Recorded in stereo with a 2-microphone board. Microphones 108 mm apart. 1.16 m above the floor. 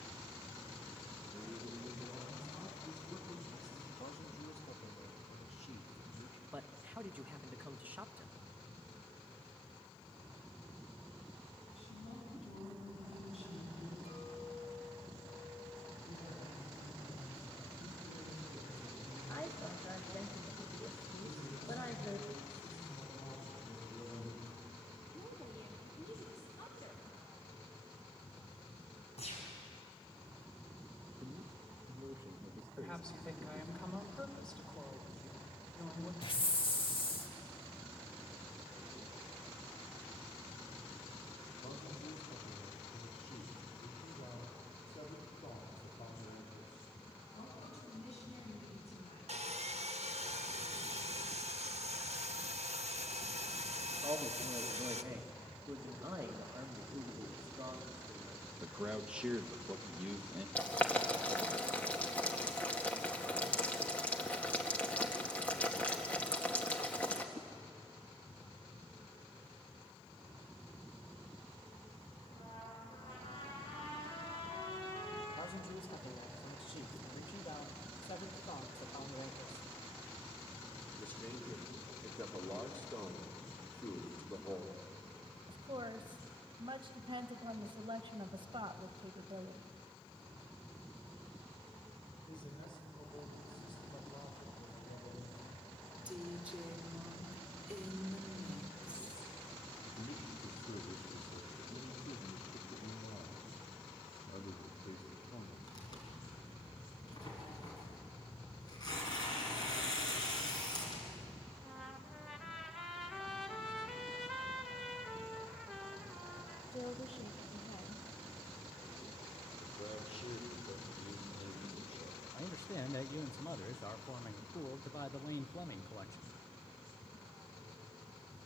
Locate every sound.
1.3 s a man speaking: 40° left (ahead or behind), 10 m
4.0 s a man speaking: 75° left (ahead or behind), 2.0 m
6.5 s a man speaking: 15° right (ahead or behind), 1.1 m
11.8 s a woman speaking: 60° left (ahead or behind), 8 m
14.1 s a clink: 75° left (ahead or behind), 2 m
16.0 s a man speaking: 85° left, 8 m
19.3 s a woman speaking: 25° left (ahead or behind), 1.6 m
21.2 s a man speaking: 90° left, 9.5 m
25.1 s a woman speaking: 30° left (ahead or behind), 3 m
29.2 s a gunshot: 70° left (ahead or behind), 6.5 m
31.2 s a man speaking: 25° right (ahead or behind), 1.3 m
32.8 s a woman speaking: 10° left (ahead or behind), 3.5 m
36.2 s a hiss: 50° left (ahead or behind), 2 m
41.6 s a man speaking: 65° left (ahead or behind), 3 m
47.3 s a woman speaking: 80° left, 9.5 m
49.3 s sawing: 80° right, 1.1 m
54.0 s a man speaking: 25° right (ahead or behind), 1.7 m
58.6 s a man speaking: 10° right (ahead or behind), 1.4 m
60.5 s boiling: 15° left (ahead or behind), 1.9 m
67.3 s a whoosh: 25° left (ahead or behind), 1.6 m
72.2 s a trumpet: 50° left (ahead or behind), 10 m
75.4 s a man speaking: 55° left (ahead or behind), 2 m
81.0 s a man speaking: 15° left (ahead or behind), 2.5 m
85.5 s a woman speaking: 45° right (ahead or behind), 1.4 m
92.3 s a man speaking: 45° left (ahead or behind), 5.5 m
96.0 s a woman speaking: 10° right (ahead or behind), 3 m
99.9 s a man speaking: 80° left, 2.5 m
105.7 s tearing paper: 40° left (ahead or behind), 6 m
111.6 s a trumpet: centre (ahead or behind), 1.9 m
116.7 s a woman speaking: 65° left (ahead or behind), 2.0 m
119.6 s a man speaking: 65° left (ahead or behind), 3.5 m
122.3 s a man speaking: 30° left (ahead or behind), 0.8 m